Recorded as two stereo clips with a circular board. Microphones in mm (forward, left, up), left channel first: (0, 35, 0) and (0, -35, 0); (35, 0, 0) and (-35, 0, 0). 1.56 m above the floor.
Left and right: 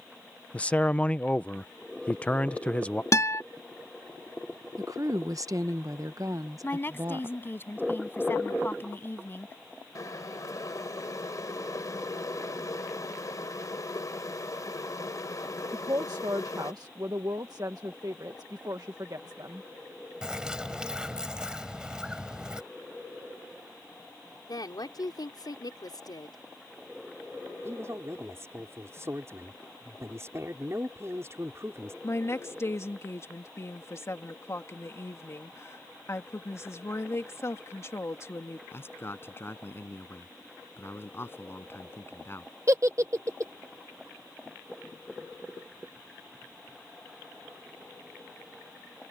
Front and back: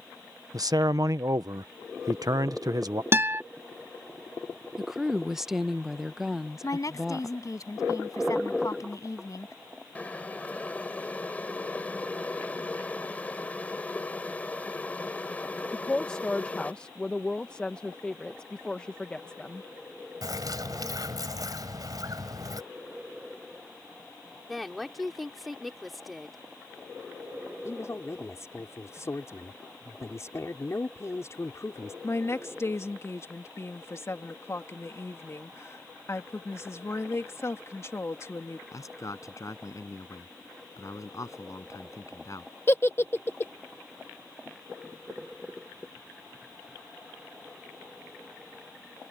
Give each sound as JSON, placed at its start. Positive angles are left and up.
{"t": 0.5, "sound": "a man speaking", "azimuth_deg": 160}
{"t": 3.1, "sound": "a guitar", "azimuth_deg": 125}
{"t": 4.8, "sound": "a woman speaking", "azimuth_deg": -100}
{"t": 6.6, "sound": "a woman speaking", "azimuth_deg": 30}
{"t": 9.9, "sound": "boiling", "azimuth_deg": 65}
{"t": 15.7, "sound": "a woman speaking", "azimuth_deg": -75}
{"t": 20.2, "sound": "a bird", "azimuth_deg": -170}
{"t": 24.5, "sound": "a woman speaking", "azimuth_deg": 90}
{"t": 27.6, "sound": "a man speaking", "azimuth_deg": -45}
{"t": 32.0, "sound": "a woman speaking", "azimuth_deg": 45}
{"t": 38.7, "sound": "a man speaking", "azimuth_deg": 35}
{"t": 42.7, "sound": "a giggle", "azimuth_deg": -50}